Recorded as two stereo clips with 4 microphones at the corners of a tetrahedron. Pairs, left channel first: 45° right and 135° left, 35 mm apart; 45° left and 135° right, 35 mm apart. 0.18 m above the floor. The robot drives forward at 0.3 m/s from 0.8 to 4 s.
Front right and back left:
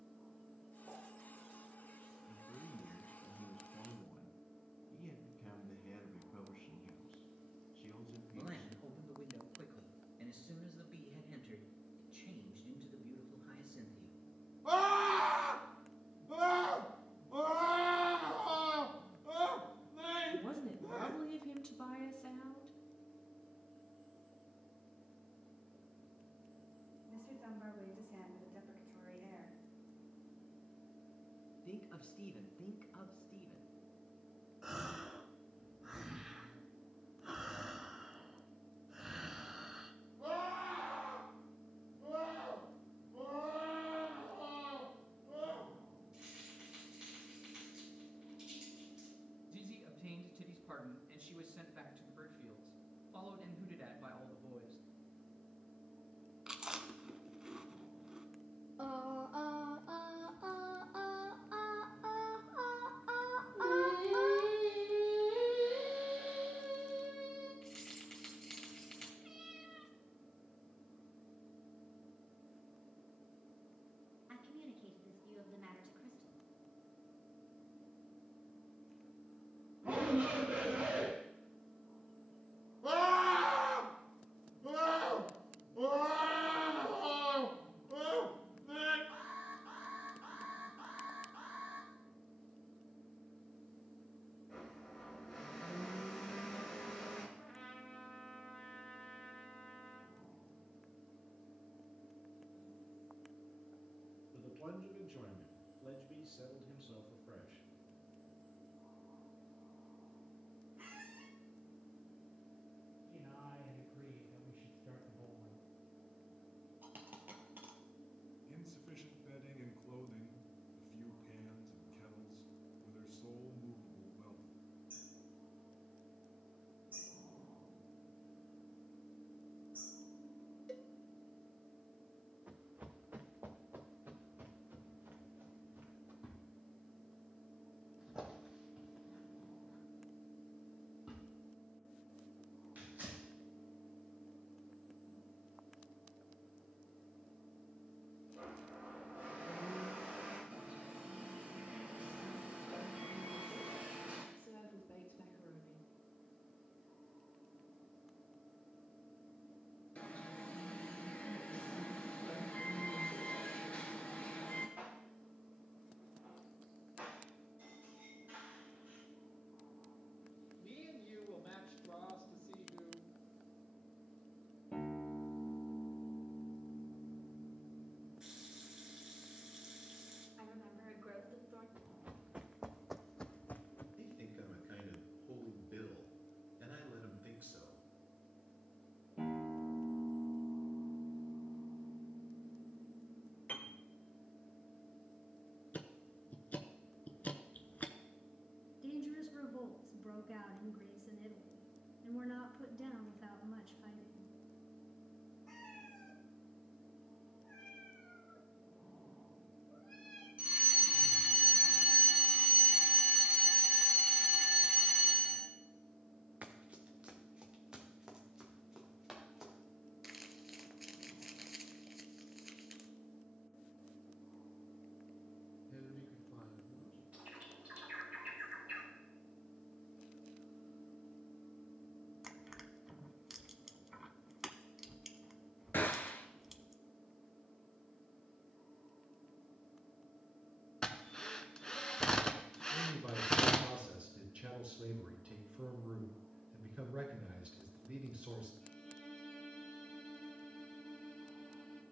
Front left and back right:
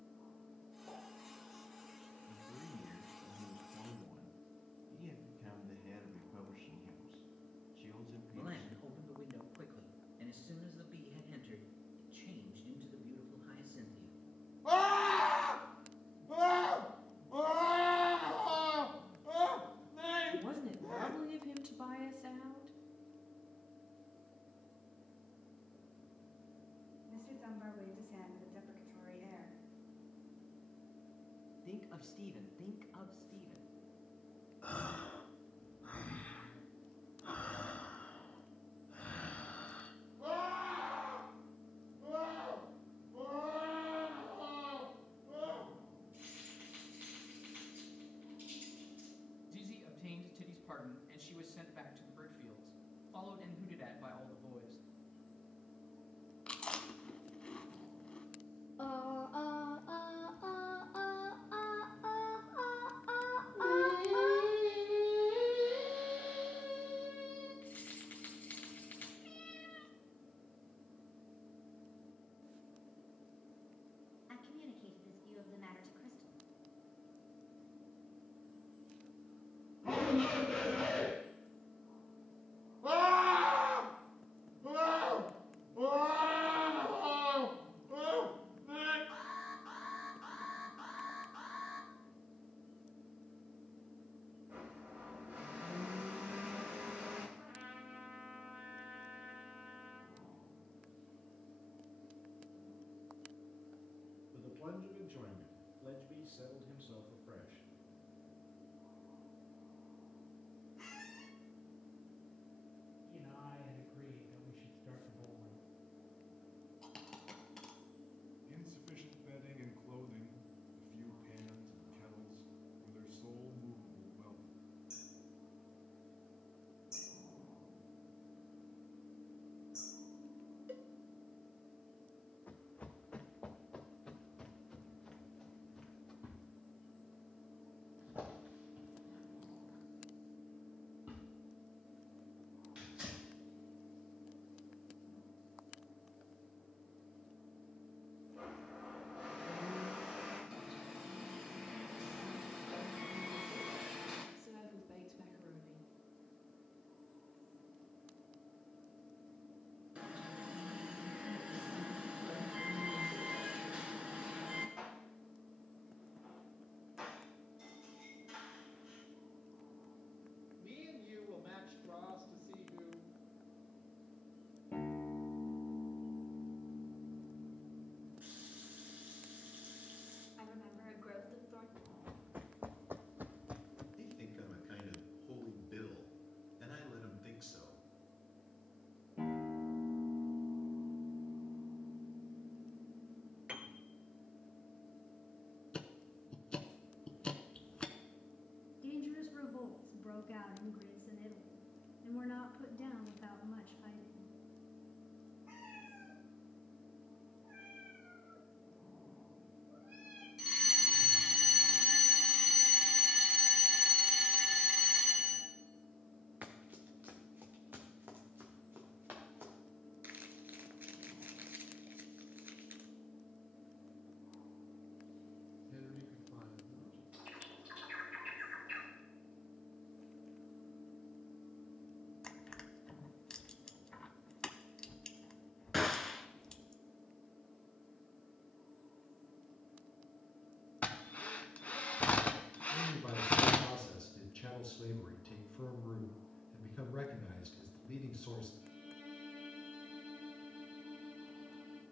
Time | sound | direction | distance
0.9 | a pop | 170° left | 5.5 m
2.3 | a man speaking | 40° right | 1.2 m
8.3 | a man speaking | 165° right | 2 m
14.7 | a scream | 100° left | 1.1 m
20.3 | a woman speaking | 100° right | 1.6 m
27.1 | a woman speaking | straight behind | 3.5 m
31.6 | a man speaking | 15° right | 1.2 m
34.6 | a gasp | 65° left | 0.7 m
40.2 | a scream | 170° right | 6 m
46.1 | keys jangling | 155° right | 5.5 m
49.5 | a man speaking | 150° left | 1.5 m
56.5 | chewing | 85° left | 0.6 m
58.8 | singing | 85° left | 1.0 m
63.5 | singing | 165° right | 5 m
67.6 | keys jangling | 30° left | 1.9 m
69.2 | a cat meowing | 75° left | 0.7 m
74.3 | a woman speaking | 125° left | 2.0 m
79.8 | a shout | 150° left | 2 m
82.8 | a scream | 145° right | 1.7 m
89.1 | an alarm | 135° left | 3.5 m
94.5 | a blender | 130° right | 3 m
97.4 | a trumpet | 125° right | 2 m
104.3 | a man speaking | 155° right | 3 m
110.8 | a squeak | 130° left | 1.2 m
113.1 | a man speaking | 145° left | 4 m
116.8 | a dropped coin | 125° left | 1.1 m
118.5 | a man speaking | 135° right | 1.4 m
124.9 | hammering | 160° left | 5.5 m
130.7 | a cowbell | 120° right | 0.6 m
132.5 | running footsteps | 85° left | 0.8 m
136.2 | a thud | 155° right | 2.5 m
142.8 | tearing paper | 175° left | 5.5 m
148.3 | a blender | 170° left | 4.5 m
150.5 | an alarm | 160° left | 3 m
154.3 | a woman speaking | 70° right | 3 m
159.9 | an alarm | 90° right | 1.5 m
164.8 | dishes clattering | 165° left | 5.5 m
170.6 | a woman speaking | 110° right | 4 m
174.7 | a guitar | 15° left | 1.3 m
178.2 | a running tap | 155° right | 1.6 m
180.4 | a woman speaking | 140° left | 2.5 m
181.8 | running footsteps | straight behind | 1.3 m
184.0 | a man speaking | 140° left | 3 m
189.2 | a guitar | 165° right | 2.5 m
193.5 | a piano | 80° right | 0.8 m
195.7 | ticking | 15° right | 0.7 m
198.8 | a woman speaking | 65° left | 2 m
205.5 | a cat meowing | 130° right | 3.5 m
210.4 | a fire alarm | 155° left | 2.5 m
216.4 | running footsteps | 175° right | 1.3 m
220.0 | crumpling | 140° right | 0.7 m
225.7 | a man speaking | 100° right | 2.5 m
227.1 | a bird | 175° right | 3.5 m
232.2 | crushing | 70° left | 0.6 m
235.7 | a gunshot | 45° right | 0.8 m
240.8 | a drill | 25° left | 0.8 m
242.7 | a man speaking | 100° left | 2.5 m
248.6 | a violin | 120° right | 3 m